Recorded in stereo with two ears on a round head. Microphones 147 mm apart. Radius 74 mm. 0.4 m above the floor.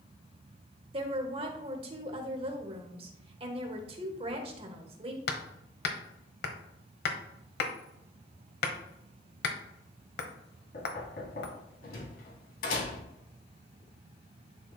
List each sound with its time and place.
0.9 s a woman speaking: 35° right (ahead or behind), 1.2 m
5.3 s hammering: 70° left (ahead or behind), 1.1 m
10.7 s knocking: 60° left (ahead or behind), 2.5 m